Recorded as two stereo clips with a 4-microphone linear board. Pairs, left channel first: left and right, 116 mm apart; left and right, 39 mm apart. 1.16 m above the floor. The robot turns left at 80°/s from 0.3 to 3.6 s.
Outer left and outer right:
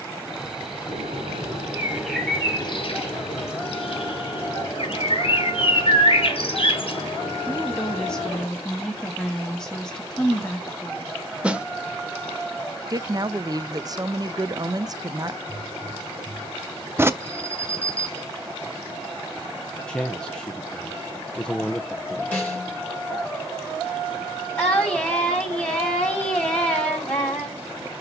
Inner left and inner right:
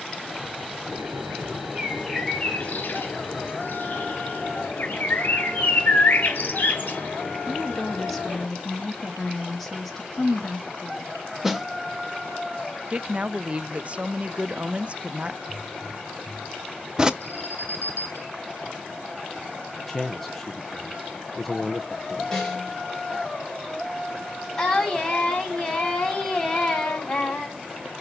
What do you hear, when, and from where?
0.9 s a bird: 85° right, 4.5 m; by 8.5 s 60° left, 4.5 m
7.5 s a woman speaking: 5° left (ahead or behind), 1.5 m
11.4 s a snare drum: 10° right (ahead or behind), 0.9 m
12.9 s a woman speaking: 35° right (ahead or behind), 0.5 m
15.5 s a pop: 25° right (ahead or behind), 0.6 m
17.2 s an alarm: 60° left (ahead or behind), 4.5 m
19.9 s a man speaking: 10° left (ahead or behind), 0.9 m
22.3 s a snare drum: 15° left (ahead or behind), 5 m
24.6 s singing: 10° left (ahead or behind), 5 m